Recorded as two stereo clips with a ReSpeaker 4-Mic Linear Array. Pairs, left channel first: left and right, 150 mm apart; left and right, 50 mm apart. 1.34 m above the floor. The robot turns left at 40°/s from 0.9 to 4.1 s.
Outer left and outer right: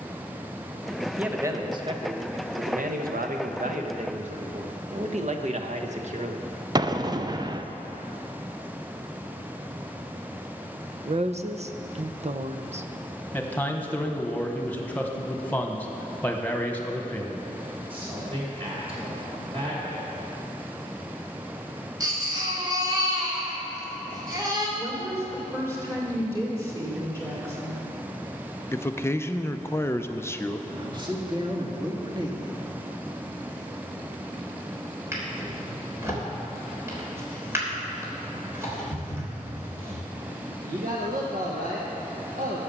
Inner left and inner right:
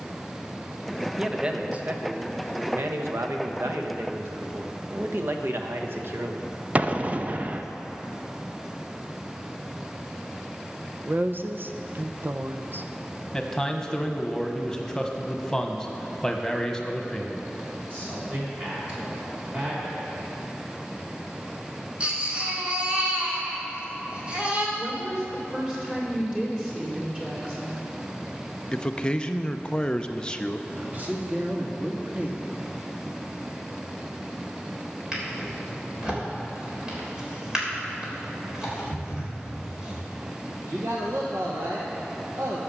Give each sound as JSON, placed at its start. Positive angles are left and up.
{"t": 1.2, "sound": "a man speaking", "azimuth_deg": -10, "distance_m": 1.1}
{"t": 6.8, "sound": "an explosion", "side_deg": -30, "distance_m": 0.5}
{"t": 11.1, "sound": "a woman speaking", "side_deg": -50, "distance_m": 0.6}
{"t": 13.3, "sound": "a man speaking", "side_deg": 10, "distance_m": 1.3}
{"t": 17.9, "sound": "a man speaking", "side_deg": -40, "distance_m": 5.5}
{"t": 22.0, "sound": "a baby crying", "side_deg": -30, "distance_m": 2.5}
{"t": 24.8, "sound": "a woman speaking", "side_deg": -20, "distance_m": 3.0}
{"t": 28.7, "sound": "a man speaking", "side_deg": 20, "distance_m": 0.6}
{"t": 30.7, "sound": "a man speaking", "side_deg": -30, "distance_m": 1.7}
{"t": 35.1, "sound": "a drawer", "side_deg": -20, "distance_m": 3.5}
{"t": 40.6, "sound": "a man speaking", "side_deg": -75, "distance_m": 1.5}